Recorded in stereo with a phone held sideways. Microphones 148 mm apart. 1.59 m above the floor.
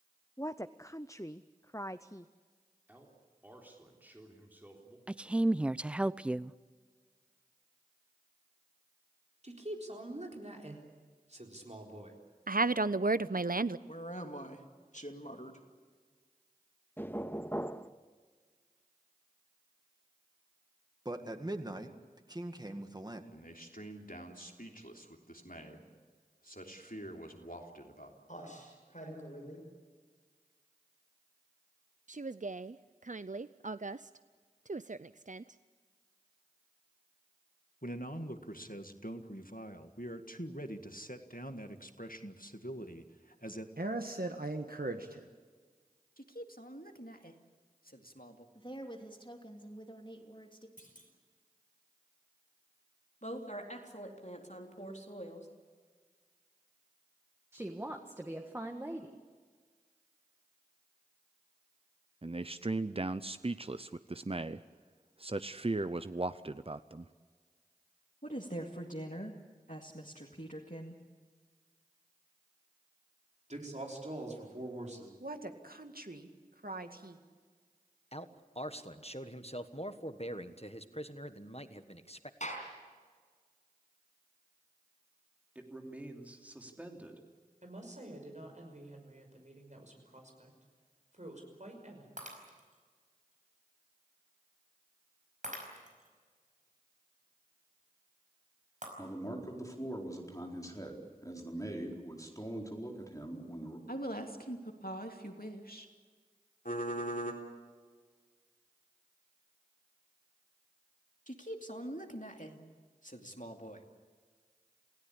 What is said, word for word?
What a country! Cried he. Arslan showed himself more. I came here to help you. She keeps on looking at it, said the small boy. I have it on the word of my landlady. Where am I? Jin muttered. But at midnight, the king came with a lamp. And they streamed down speechless with dismay. Such fear was wafted about. Hush, cried Uncle Reuben. She was gay, kindly, august, to a certain extent. When an onlooker says, "Don't revile," we are too ready to set down that expression of civility as if Eris said I encouraged her. She keeps on looking at it, said the small boy. There with his tokens and with ornate words to... Both are excellent plants on poor soils. She wants to be a fine lady. And they streamed down speechless with dismay. Such fear was wafted about them. What is there for dinner? Asked Mister Peterkin. Dick saw stalls for four horses. What a country! Cried he. Alp Arslan showed himself more forbearing to his prisoner than might have been expected. It remains suspended. I must say I did not envy Henry at the meeting that was in prospect, for it was quite evident. Now the mark of the floor was upon his head, as the maid who had stolen to look at him when the... I will ask him, Papa, if you wish. She keeps on looking at him, said the small boy.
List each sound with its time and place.
0.4 s a woman speaking: 20° left (ahead or behind), 0.5 m
2.9 s a man speaking: 10° right (ahead or behind), 3.5 m
5.1 s a woman speaking: 5° right (ahead or behind), 0.5 m
9.4 s a man speaking: 50° right (ahead or behind), 4 m
12.5 s a woman speaking: 75° right (ahead or behind), 0.7 m
13.9 s a woman speaking: 55° left (ahead or behind), 2.5 m
17.0 s knocking: 15° left (ahead or behind), 0.8 m
21.1 s a man speaking: 25° right (ahead or behind), 1.9 m
23.3 s a man speaking: 70° left (ahead or behind), 3.5 m
28.3 s a man speaking: 55° left (ahead or behind), 6.5 m
32.1 s a woman speaking: 60° right (ahead or behind), 0.5 m
37.8 s a man speaking: 70° left (ahead or behind), 1.7 m
43.8 s a man speaking: 85° right, 1.4 m
46.2 s a man speaking: 80° left, 2 m
48.5 s a woman speaking: 35° left (ahead or behind), 3 m
50.8 s a clunk: 70° left (ahead or behind), 4.5 m
53.2 s a woman speaking: 50° left (ahead or behind), 3.5 m
57.5 s a woman speaking: 15° right (ahead or behind), 1.5 m
62.2 s a man speaking: 40° right (ahead or behind), 0.6 m
68.2 s a woman speaking: 60° left (ahead or behind), 2 m
73.5 s a man speaking: 50° right (ahead or behind), 5 m
75.2 s a woman speaking: 85° right, 2 m
78.1 s a man speaking: 45° left (ahead or behind), 1.4 m
82.4 s a gunshot: 55° left (ahead or behind), 5 m
85.5 s a man speaking: 10° right (ahead or behind), 3 m
87.6 s a woman speaking: 55° right (ahead or behind), 5.5 m
92.2 s breaking glass: 60° right (ahead or behind), 5 m
99.0 s a man speaking: 20° left (ahead or behind), 4.5 m
103.9 s a woman speaking: 90° left, 3 m
106.7 s typing on a keyboard: 70° left (ahead or behind), 3.5 m
111.3 s a man speaking: 60° left (ahead or behind), 2.5 m